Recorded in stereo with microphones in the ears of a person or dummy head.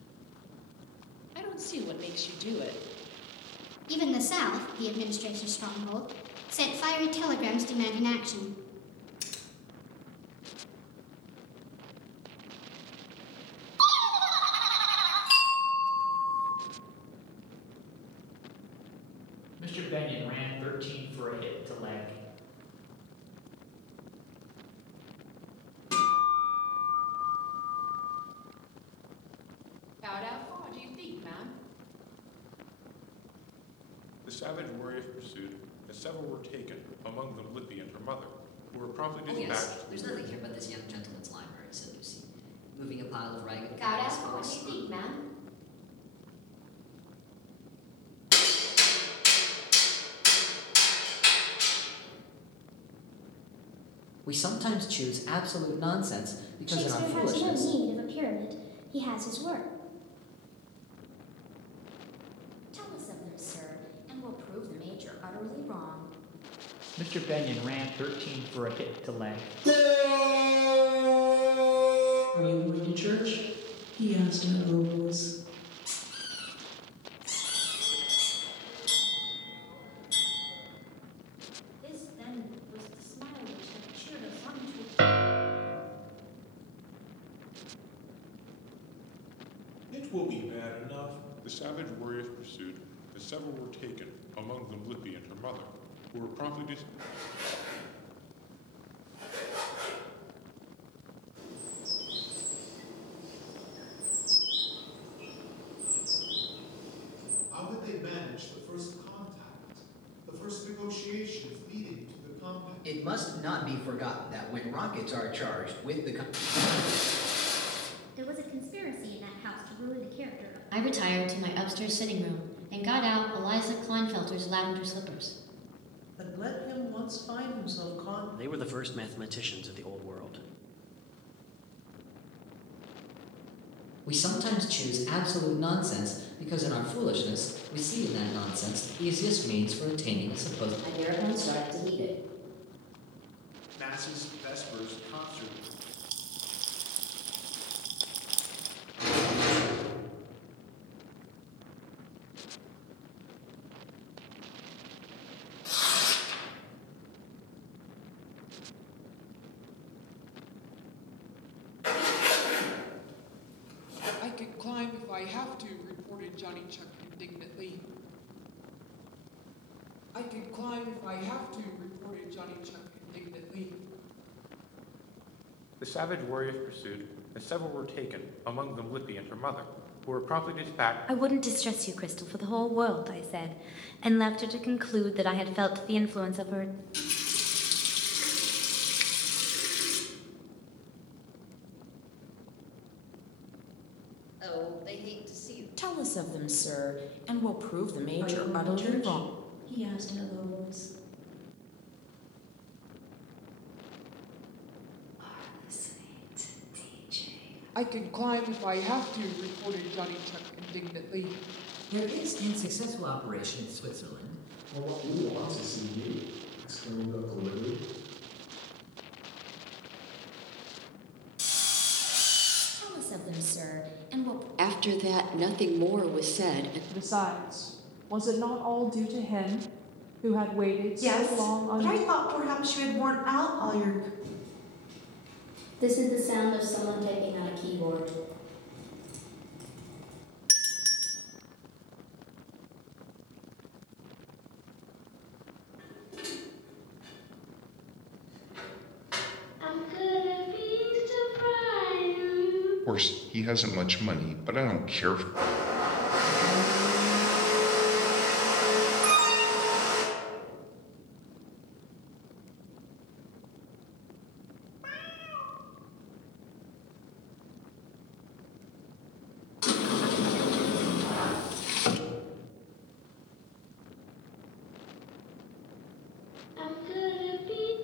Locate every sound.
1.4 s a woman speaking: 40° left (ahead or behind), 1.0 m
3.9 s a woman speaking: 70° left (ahead or behind), 1.2 m
9.2 s a finger snap: 45° left (ahead or behind), 2 m
13.8 s laughter: 70° right (ahead or behind), 0.7 m
15.3 s a bell: 70° left (ahead or behind), 3 m
19.6 s a man speaking: 30° left (ahead or behind), 2 m
25.9 s a guitar: 25° left (ahead or behind), 1.8 m
30.0 s a woman speaking: centre (ahead or behind), 2 m
34.3 s a man speaking: 70° left (ahead or behind), 1.0 m
39.3 s a man speaking: 70° left (ahead or behind), 2.5 m
43.8 s a woman speaking: 15° left (ahead or behind), 3 m
48.3 s hammering: 65° left (ahead or behind), 4 m
54.3 s a man speaking: 30° left (ahead or behind), 1.1 m
56.7 s a woman speaking: 25° right (ahead or behind), 1.1 m
62.7 s a woman speaking: centre (ahead or behind), 1.4 m
67.0 s a man speaking: centre (ahead or behind), 0.6 m
69.6 s a shout: 50° right (ahead or behind), 4 m
72.3 s a woman speaking: 50° right (ahead or behind), 4.5 m
75.8 s a squeak: 25° left (ahead or behind), 3 m
77.4 s a bell: 30° left (ahead or behind), 3.5 m
81.8 s a woman speaking: 15° left (ahead or behind), 3 m
85.0 s a piano: 80° right, 0.8 m
89.9 s a man speaking: 35° left (ahead or behind), 2.5 m
91.5 s a man speaking: 40° left (ahead or behind), 0.9 m
97.0 s a zipper: 25° right (ahead or behind), 3.5 m
101.3 s a bird: 45° right (ahead or behind), 3 m
107.5 s a man speaking: 35° right (ahead or behind), 3.5 m
112.8 s a man speaking: 5° right (ahead or behind), 2 m
116.3 s a splash: 60° left (ahead or behind), 3.5 m
118.2 s a woman speaking: 45° right (ahead or behind), 0.7 m
120.7 s a woman speaking: 55° right (ahead or behind), 0.8 m
126.2 s a woman speaking: 55° left (ahead or behind), 2.5 m
128.3 s a man speaking: 5° left (ahead or behind), 0.6 m
134.1 s a man speaking: 35° left (ahead or behind), 1.7 m
140.8 s a woman speaking: 45° right (ahead or behind), 0.9 m
143.8 s a man speaking: 80° left, 1.9 m
145.6 s a pop: 55° right (ahead or behind), 0.5 m
149.0 s a rattle: 30° right (ahead or behind), 4.5 m
155.7 s tearing paper: 15° left (ahead or behind), 1.5 m
161.8 s a zipper: 40° left (ahead or behind), 1.7 m
164.2 s a woman speaking: 40° left (ahead or behind), 1.1 m
170.1 s a woman speaking: 85° left, 3 m
175.8 s a man speaking: 20° left (ahead or behind), 0.6 m
181.1 s a woman speaking: centre (ahead or behind), 0.5 m
186.8 s a running tap: 60° left (ahead or behind), 1.7 m
189.0 s a finger snap: 65° left (ahead or behind), 0.6 m
194.4 s a woman speaking: 60° left (ahead or behind), 1.6 m
195.8 s a woman speaking: 40° left (ahead or behind), 0.8 m
198.2 s a woman speaking: 10° left (ahead or behind), 3.5 m
205.2 s whispering: 45° right (ahead or behind), 4 m
207.8 s a woman speaking: 25° right (ahead or behind), 0.7 m
211.9 s a man speaking: 65° right (ahead or behind), 1.9 m
215.0 s a man speaking: 75° left (ahead or behind), 4.5 m
221.4 s a drill: 65° left (ahead or behind), 4 m
222.8 s a woman speaking: 55° right (ahead or behind), 0.9 m
224.6 s a woman speaking: 55° right (ahead or behind), 0.5 m
226.9 s a woman speaking: 10° right (ahead or behind), 0.5 m
231.0 s a woman speaking: 15° left (ahead or behind), 2 m
234.2 s typing on a keyboard: 35° right (ahead or behind), 1.7 m
240.5 s a doorbell: 10° right (ahead or behind), 0.5 m
245.8 s dishes clattering: 5° right (ahead or behind), 3 m
249.6 s singing: 70° left (ahead or behind), 1.3 m
252.9 s a man speaking: 10° right (ahead or behind), 0.7 m
255.3 s a blender: 10° right (ahead or behind), 1.7 m
259.0 s an alarm: 25° right (ahead or behind), 1.9 m
264.8 s a cat meowing: 30° left (ahead or behind), 1.9 m
269.6 s a sliding door: 55° left (ahead or behind), 0.6 m
271.0 s a whoosh: centre (ahead or behind), 3 m
276.6 s singing: 20° left (ahead or behind), 1.0 m